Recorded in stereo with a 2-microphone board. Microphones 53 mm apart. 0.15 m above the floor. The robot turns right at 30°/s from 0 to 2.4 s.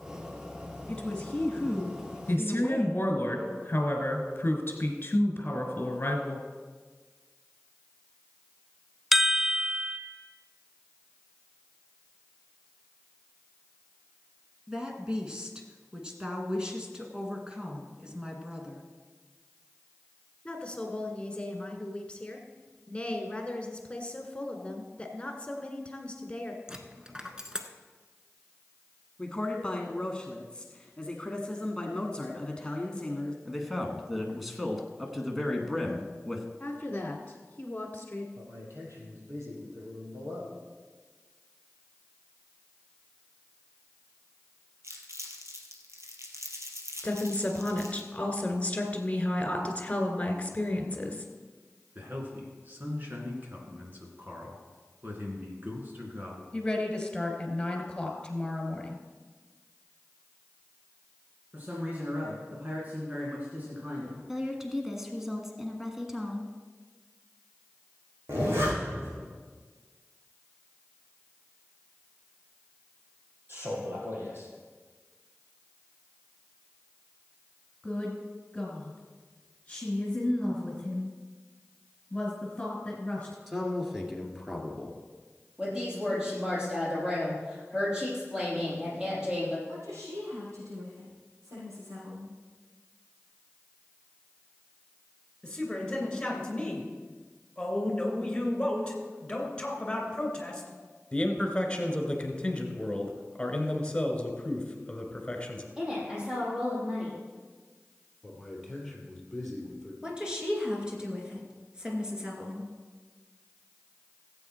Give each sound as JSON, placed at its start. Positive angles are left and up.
{"t": 0.9, "sound": "a woman speaking", "side_deg": 20, "distance_m": 1.0}
{"t": 2.3, "sound": "a woman speaking", "side_deg": 35, "distance_m": 1.4}
{"t": 9.1, "sound": "a chime", "side_deg": 0, "distance_m": 0.5}
{"t": 14.7, "sound": "a woman speaking", "side_deg": -15, "distance_m": 1.9}
{"t": 20.4, "sound": "a woman speaking", "side_deg": 20, "distance_m": 1.4}
{"t": 26.7, "sound": "a dropped coin", "side_deg": -15, "distance_m": 1.0}
{"t": 29.2, "sound": "a man speaking", "side_deg": 20, "distance_m": 1.2}
{"t": 33.5, "sound": "a man speaking", "side_deg": 0, "distance_m": 1.4}
{"t": 36.6, "sound": "a woman speaking", "side_deg": 25, "distance_m": 1.2}
{"t": 38.4, "sound": "a man speaking", "side_deg": -70, "distance_m": 4.0}
{"t": 44.8, "sound": "crumpling", "side_deg": -70, "distance_m": 1.7}
{"t": 47.0, "sound": "a woman speaking", "side_deg": 25, "distance_m": 1.7}
{"t": 52.0, "sound": "a man speaking", "side_deg": -40, "distance_m": 2.0}
{"t": 56.5, "sound": "a woman speaking", "side_deg": 15, "distance_m": 2.0}
{"t": 61.5, "sound": "a man speaking", "side_deg": -35, "distance_m": 2.0}
{"t": 64.3, "sound": "a woman speaking", "side_deg": -5, "distance_m": 1.5}
{"t": 68.3, "sound": "a zipper", "side_deg": -60, "distance_m": 5.0}
{"t": 73.5, "sound": "a man speaking", "side_deg": -45, "distance_m": 4.5}
{"t": 77.8, "sound": "a woman speaking", "side_deg": 20, "distance_m": 1.9}
{"t": 83.5, "sound": "a man speaking", "side_deg": 0, "distance_m": 2.0}
{"t": 85.6, "sound": "a woman speaking", "side_deg": -15, "distance_m": 5.0}
{"t": 89.7, "sound": "a woman speaking", "side_deg": -70, "distance_m": 6.0}
{"t": 95.4, "sound": "a woman speaking", "side_deg": 15, "distance_m": 2.5}
{"t": 101.1, "sound": "a man speaking", "side_deg": 20, "distance_m": 1.8}
{"t": 105.8, "sound": "a woman speaking", "side_deg": -15, "distance_m": 6.0}
{"t": 108.2, "sound": "a man speaking", "side_deg": 0, "distance_m": 3.5}
{"t": 110.0, "sound": "a woman speaking", "side_deg": -20, "distance_m": 2.5}